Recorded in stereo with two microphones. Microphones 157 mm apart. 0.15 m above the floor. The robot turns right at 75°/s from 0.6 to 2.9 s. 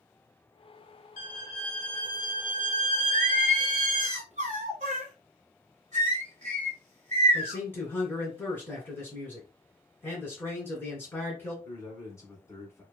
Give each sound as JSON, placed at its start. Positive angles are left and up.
{"t": 1.2, "sound": "a violin", "azimuth_deg": -30, "distance_m": 1.3}
{"t": 3.1, "sound": "singing", "side_deg": -50, "distance_m": 1.0}
{"t": 7.3, "sound": "a man speaking", "side_deg": 15, "distance_m": 1.7}
{"t": 11.7, "sound": "a man speaking", "side_deg": 20, "distance_m": 1.1}